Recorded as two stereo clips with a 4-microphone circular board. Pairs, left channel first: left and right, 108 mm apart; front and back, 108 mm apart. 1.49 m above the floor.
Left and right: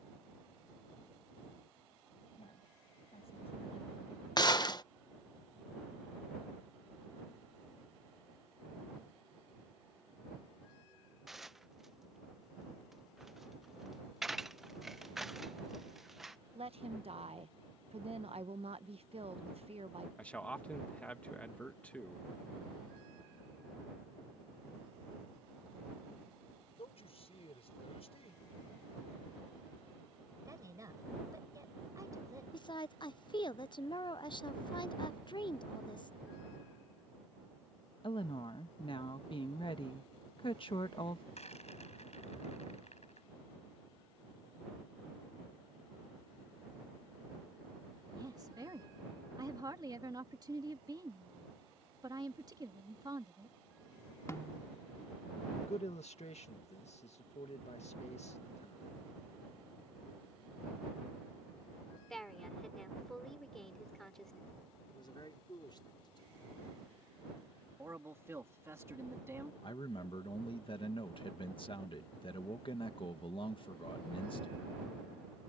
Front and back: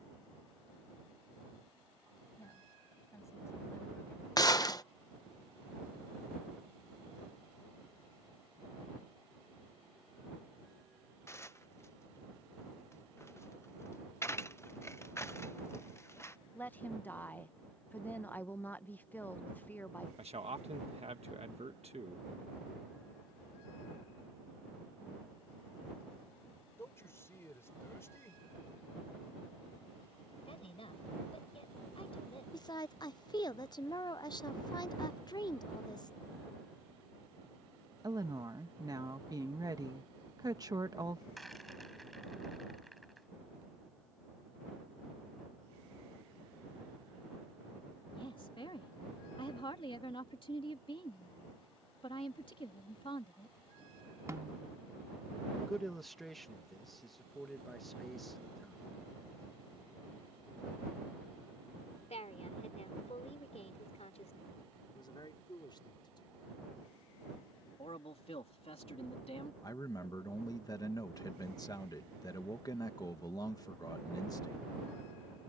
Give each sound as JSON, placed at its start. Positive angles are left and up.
{"t": 2.4, "sound": "a woman speaking", "azimuth_deg": 60}
{"t": 4.4, "sound": "a gunshot", "azimuth_deg": 45}
{"t": 11.3, "sound": "dishes clattering", "azimuth_deg": -10}
{"t": 16.6, "sound": "a woman speaking", "azimuth_deg": -75}
{"t": 20.2, "sound": "a man speaking", "azimuth_deg": 165}
{"t": 26.8, "sound": "a man speaking", "azimuth_deg": 65}
{"t": 30.4, "sound": "a woman speaking", "azimuth_deg": -30}
{"t": 32.5, "sound": "a woman speaking", "azimuth_deg": 45}
{"t": 38.0, "sound": "a woman speaking", "azimuth_deg": 125}
{"t": 41.4, "sound": "a rattle", "azimuth_deg": 90}
{"t": 48.1, "sound": "a woman speaking", "azimuth_deg": -40}
{"t": 54.3, "sound": "a snare drum", "azimuth_deg": 135}
{"t": 55.6, "sound": "a man speaking", "azimuth_deg": 90}
{"t": 62.1, "sound": "a woman speaking", "azimuth_deg": 5}
{"t": 64.9, "sound": "a man speaking", "azimuth_deg": 45}
{"t": 67.8, "sound": "a man speaking", "azimuth_deg": -25}
{"t": 69.6, "sound": "a man speaking", "azimuth_deg": 50}